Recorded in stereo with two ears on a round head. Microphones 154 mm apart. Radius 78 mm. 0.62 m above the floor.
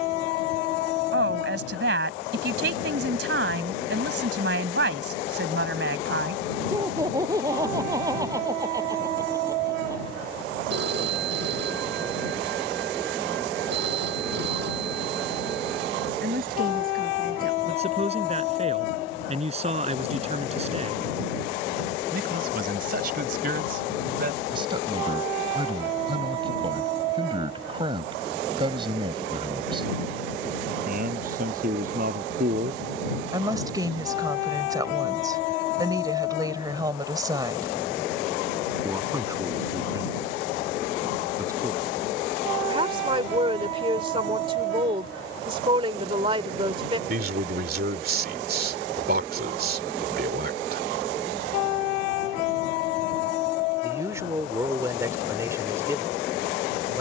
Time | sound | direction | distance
1.1 | a woman speaking | 65° right (ahead or behind) | ?
6.7 | laughter | 20° right (ahead or behind) | ?
10.7 | a phone ringing | 65° right (ahead or behind) | ?
16.2 | a woman speaking | 50° right (ahead or behind) | ?
17.6 | a man speaking | 35° right (ahead or behind) | ?
22.1 | a man speaking | 60° right (ahead or behind) | ?
24.5 | a man speaking | 30° right (ahead or behind) | ?
30.9 | a man speaking | 50° right (ahead or behind) | ?
33.3 | a woman speaking | 25° right (ahead or behind) | ?
38.8 | a man speaking | 20° right (ahead or behind) | ?
42.7 | a woman speaking | 30° right (ahead or behind) | ?
47.1 | a man speaking | 55° right (ahead or behind) | ?
53.8 | a man speaking | 15° right (ahead or behind) | ?